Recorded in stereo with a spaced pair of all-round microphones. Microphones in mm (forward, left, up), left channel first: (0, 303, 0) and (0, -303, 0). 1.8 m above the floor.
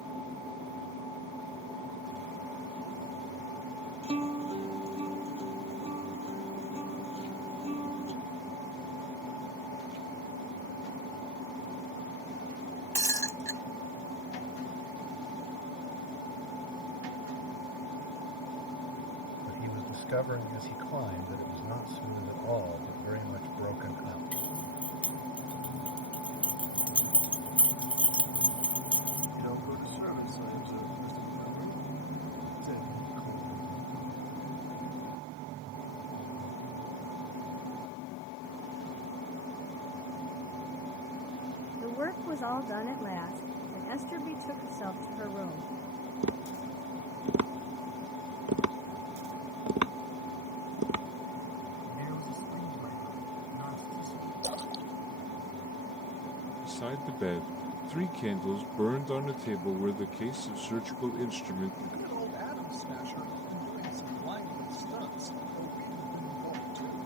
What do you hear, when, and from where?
4.0 s a guitar: 10° right (ahead or behind)
12.9 s breaking glass: 40° right (ahead or behind)
19.5 s a man speaking: 60° right (ahead or behind)
24.3 s keys jangling: centre (ahead or behind)
29.4 s a man speaking: 65° right (ahead or behind)
41.8 s a woman speaking: 5° left (ahead or behind)
46.2 s tapping: 30° right (ahead or behind)
51.9 s a man speaking: 75° left (ahead or behind)
54.4 s a splash: 65° left (ahead or behind)
56.6 s a man speaking: centre (ahead or behind)
61.8 s a woman speaking: 55° right (ahead or behind)